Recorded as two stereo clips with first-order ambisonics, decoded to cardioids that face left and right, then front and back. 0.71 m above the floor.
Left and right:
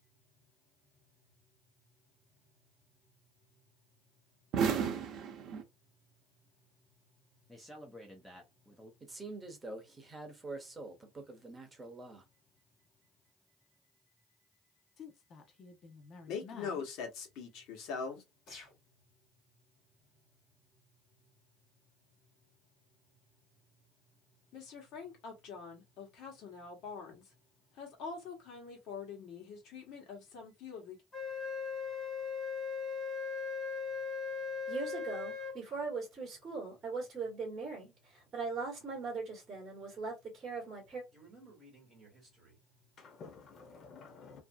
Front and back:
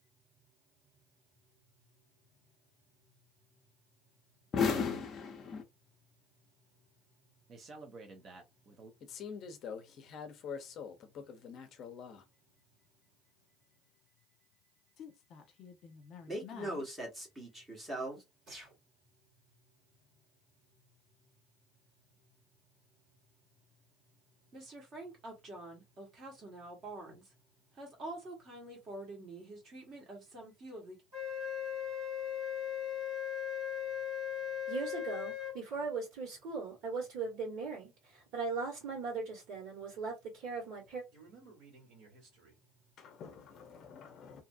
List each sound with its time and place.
4.5 s an explosion: 55° right, 0.6 m
7.5 s a man speaking: 175° left, 0.5 m
9.0 s a man speaking: 25° right, 0.6 m
15.0 s a woman speaking: 40° left, 0.8 m
16.3 s a man speaking: 105° left, 1.1 m
18.5 s a gunshot: 130° left, 1.6 m
24.5 s a woman speaking: 125° left, 1.3 m
31.1 s a flute: 165° left, 2 m
34.7 s a woman speaking: 155° right, 1.5 m
41.1 s a man speaking: 155° right, 1.8 m
43.0 s a sliding door: 40° left, 0.6 m